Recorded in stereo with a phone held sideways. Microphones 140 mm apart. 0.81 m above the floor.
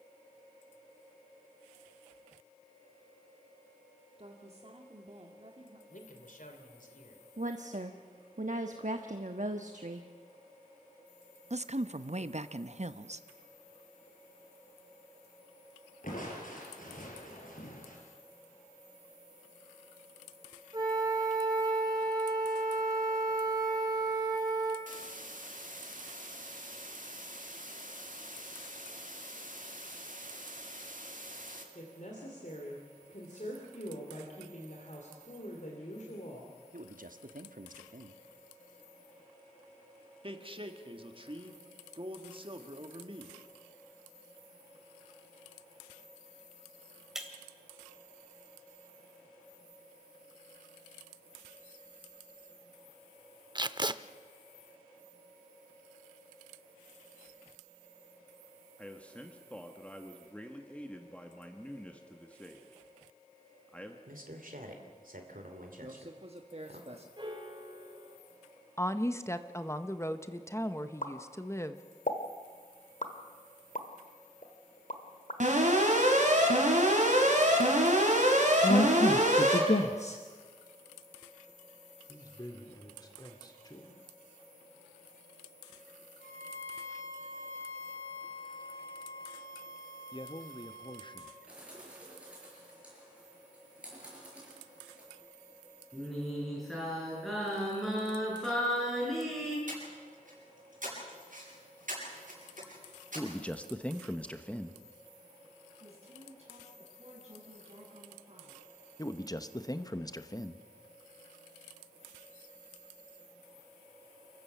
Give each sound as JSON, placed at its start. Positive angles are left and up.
{"t": 4.2, "sound": "a woman speaking", "side_deg": -45, "distance_m": 1.9}
{"t": 5.9, "sound": "a man speaking", "side_deg": 70, "distance_m": 2.5}
{"t": 7.4, "sound": "a woman speaking", "side_deg": -60, "distance_m": 1.0}
{"t": 11.5, "sound": "a woman speaking", "side_deg": -50, "distance_m": 0.7}
{"t": 16.0, "sound": "crushing", "side_deg": 75, "distance_m": 4.5}
{"t": 20.7, "sound": "a flute", "side_deg": -25, "distance_m": 3.0}
{"t": 24.9, "sound": "a hiss", "side_deg": -65, "distance_m": 2.0}
{"t": 31.8, "sound": "a woman speaking", "side_deg": 60, "distance_m": 3.0}
{"t": 36.7, "sound": "a man speaking", "side_deg": -75, "distance_m": 1.2}
{"t": 40.2, "sound": "a man speaking", "side_deg": -40, "distance_m": 1.7}
{"t": 47.1, "sound": "breaking glass", "side_deg": -5, "distance_m": 2.0}
{"t": 53.5, "sound": "tape being pulled", "side_deg": -35, "distance_m": 0.5}
{"t": 58.8, "sound": "a man speaking", "side_deg": 10, "distance_m": 1.3}
{"t": 64.1, "sound": "a man speaking", "side_deg": -80, "distance_m": 2.5}
{"t": 65.8, "sound": "a man speaking", "side_deg": -45, "distance_m": 1.4}
{"t": 67.2, "sound": "a piano", "side_deg": -35, "distance_m": 2.5}
{"t": 68.8, "sound": "a woman speaking", "side_deg": 20, "distance_m": 0.8}
{"t": 71.0, "sound": "a pop", "side_deg": 65, "distance_m": 1.5}
{"t": 75.4, "sound": "an alarm", "side_deg": -60, "distance_m": 4.0}
{"t": 78.6, "sound": "a woman speaking", "side_deg": 55, "distance_m": 0.9}
{"t": 82.1, "sound": "a man speaking", "side_deg": 30, "distance_m": 1.9}
{"t": 86.2, "sound": "a violin", "side_deg": 70, "distance_m": 9.5}
{"t": 90.1, "sound": "a man speaking", "side_deg": 35, "distance_m": 0.9}
{"t": 91.5, "sound": "a bird", "side_deg": -5, "distance_m": 7.0}
{"t": 95.9, "sound": "singing", "side_deg": 0, "distance_m": 6.5}
{"t": 99.7, "sound": "breathing", "side_deg": -65, "distance_m": 9.0}
{"t": 103.2, "sound": "a man speaking", "side_deg": 10, "distance_m": 0.9}
{"t": 105.8, "sound": "a woman speaking", "side_deg": -50, "distance_m": 7.5}
{"t": 109.0, "sound": "a man speaking", "side_deg": 25, "distance_m": 0.9}